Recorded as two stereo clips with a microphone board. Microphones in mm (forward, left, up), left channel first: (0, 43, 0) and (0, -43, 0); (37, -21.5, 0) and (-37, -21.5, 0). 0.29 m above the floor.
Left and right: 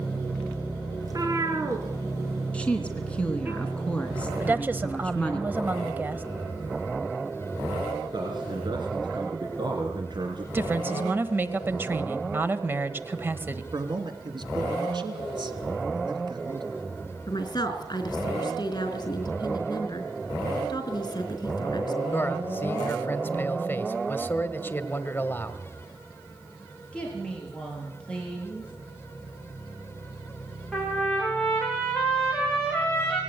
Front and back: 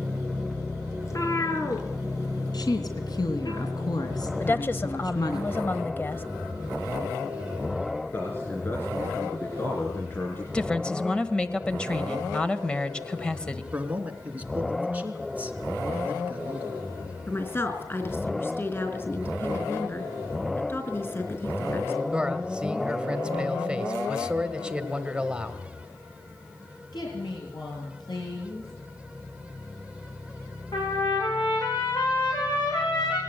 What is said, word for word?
She's peculiar, of course. The Duchess of Omnium was among the guests. Thus, investments come to be thought of in terms of... Difference is one of makeup and training, not of marriage capacity. For a moment, it was over the shingles. For myself, I'd have sort of stayed out as an independent member. Daubeny said that he thought... Nora, seeing her friend's pale face, was sorry that she had wondered aloud. Give me one, please.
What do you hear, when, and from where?
1.0 s a cat meowing: 50° right, 2.5 m; by 3.5 s 20° right, 3.5 m
2.5 s a woman speaking: 15° left, 3 m
4.4 s a woman speaking: 40° right, 1.1 m
8.1 s a man speaking: 60° right, 3 m
10.5 s a woman speaking: 60° right, 1.3 m
13.7 s a man speaking: 115° right, 3 m
17.3 s a woman speaking: 55° left, 3.5 m
22.1 s a man speaking: 120° left, 1.3 m
26.9 s a woman speaking: 10° left, 7.5 m
30.7 s a trumpet: 5° left, 7 m